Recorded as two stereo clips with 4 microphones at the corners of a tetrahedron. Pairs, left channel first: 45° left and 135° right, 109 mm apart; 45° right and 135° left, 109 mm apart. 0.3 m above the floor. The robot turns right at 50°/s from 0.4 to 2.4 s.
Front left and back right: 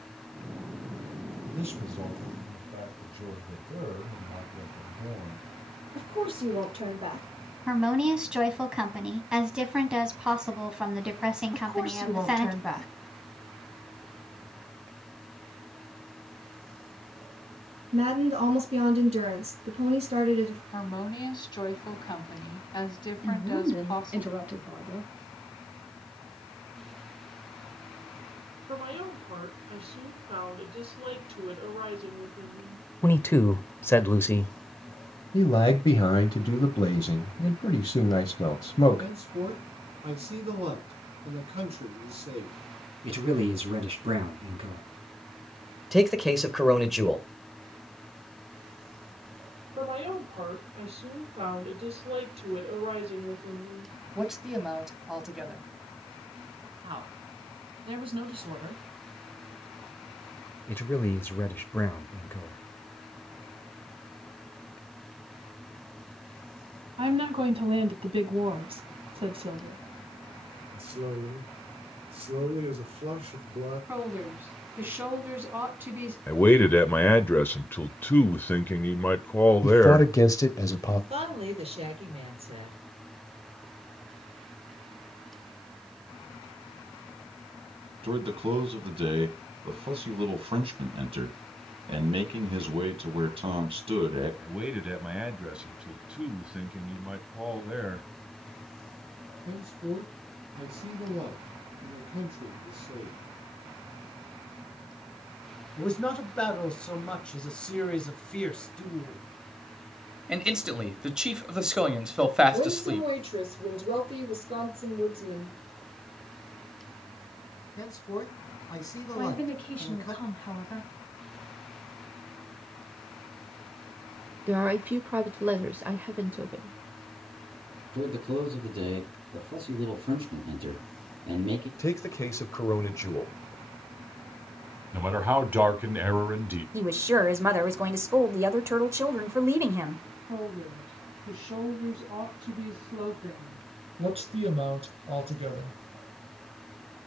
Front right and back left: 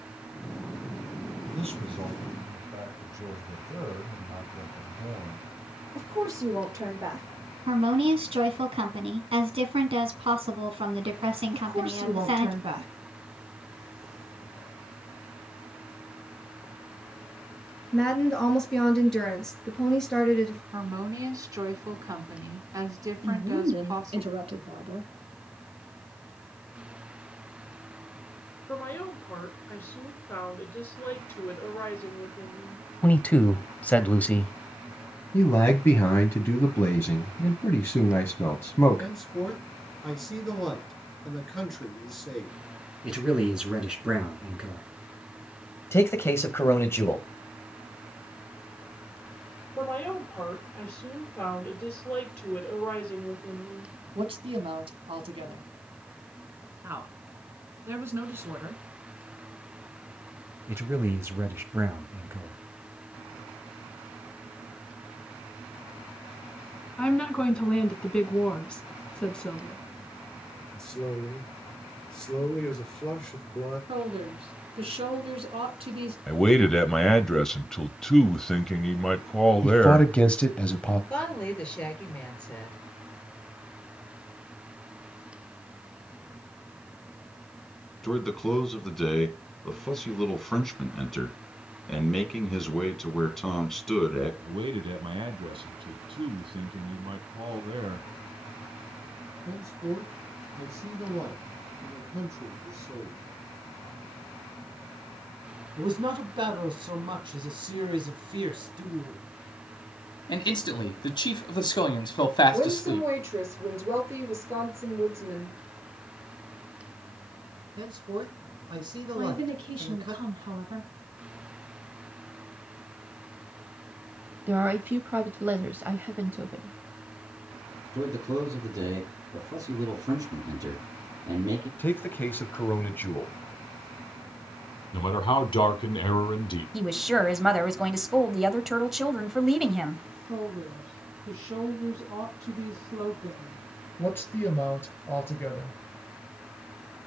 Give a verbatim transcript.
This resulted in the fact that George the Third had not yet been born. Of course you won't turn back. Harmonious, joyful company, as different as possible from the depressing company of, of the Senate. Of course you won't turn back. Maddened almost beyond endurance, the pony started a harmonious, joyful company, as different as possible. Interrupted Barbara. For my own part, I soon found a dislike to it arising within me. Twenty-two, said Lucy. He lagged behind to do the blazing, and pretty soon I smelled smoke. Henceforth, I see the light, and the country is safe. It really is reddish-brown in color. Take the case of Corona Jewel. For my own part, I soon found a dislike to it arising within me. What's the amount altogether? How? There was no disorder. It really is reddish-brown in color. I'm not going to land at the big wars, said Sylvia. Slowly, slowly as a flush of blood. Shoulders. The shoulders ought to be... I waited at my address until two, thinking he might fall there. He fought against it as a pop. Finally, the Shaggy Man said, toward the close of the day, the fussy little Frenchman entered, and making his way to where Tom stood at... I waited at my address until two, thinking he might fall there. Henceforth, I see the light, and the country is safe. It was not a battle so much as a series of fierce duels. And instantly, the chief of the scullions fell fast Winsome asleep. Waitress wins wealthy Wisconsin woodsman. Henceforth, I see the light. My vindication will come, however. There are a few private letters I haven't opened. Toward the close of the day, the fussy little Frenchman entered, and making... Take the case of Corona Jewel. No matter how dark in error and deep. He was sure his mother was going to scold the other turtle children for leaving him. Shoulders. The shoulders ought to be sloping. What's the amount altogether?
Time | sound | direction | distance
1.5 | a man speaking | 150° left | 6 m
6.0 | a woman speaking | 165° right | 5 m
7.7 | a woman speaking | 145° left | 2.5 m
11.5 | a woman speaking | 130° left | 2.5 m
17.9 | a woman speaking | 130° right | 3.5 m
20.7 | a woman speaking | 85° left | 2.5 m
23.2 | a woman speaking | 150° left | 3 m
28.7 | a woman speaking | 115° right | 3.5 m
33.0 | a man speaking | 10° left | 1.0 m
35.3 | a man speaking | 15° left | 1.4 m
39.0 | a man speaking | 135° right | 4 m
43.0 | a man speaking | 140° right | 4 m
45.9 | a man speaking | 50° right | 1.6 m
49.8 | a woman speaking | 120° right | 5 m
54.1 | a man speaking | 140° left | 1.9 m
56.8 | a woman speaking | 160° right | 3 m
60.7 | a man speaking | 95° left | 1.0 m
67.0 | a woman speaking | 125° right | 2 m
70.7 | a man speaking | 125° right | 5 m
73.9 | a woman speaking | 155° left | 3.5 m
76.3 | a man speaking | 25° left | 0.9 m
79.6 | a man speaking | 25° left | 1.4 m
81.1 | a woman speaking | 125° right | 5 m
88.0 | a man speaking | 130° right | 2.5 m
94.4 | a man speaking | 145° left | 1.7 m
99.5 | a man speaking | 170° right | 5.5 m
105.8 | a man speaking | 125° left | 2 m
110.3 | a man speaking | 55° right | 1.7 m
112.5 | a woman speaking | 160° right | 5.5 m
117.8 | a man speaking | 100° left | 3 m
119.2 | a woman speaking | 120° left | 2.5 m
124.5 | a woman speaking | 175° left | 0.9 m
127.9 | a man speaking | 170° right | 5.5 m
131.8 | a man speaking | 10° left | 1.2 m
134.9 | a man speaking | 70° right | 1.8 m
136.7 | a woman speaking | 140° right | 1.2 m
140.3 | a woman speaking | 170° right | 2.5 m
144.0 | a man speaking | 115° right | 5 m